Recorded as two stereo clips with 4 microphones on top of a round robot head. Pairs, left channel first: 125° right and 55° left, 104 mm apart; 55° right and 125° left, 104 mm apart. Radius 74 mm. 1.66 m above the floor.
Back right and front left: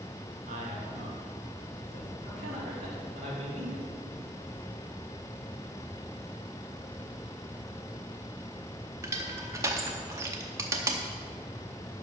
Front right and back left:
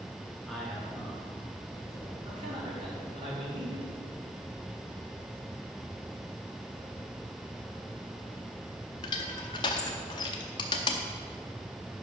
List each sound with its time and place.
0.5 s a man speaking: 35° left, 1.4 m
2.2 s a man speaking: 85° left, 3.5 m
9.0 s crushing: 10° right, 0.6 m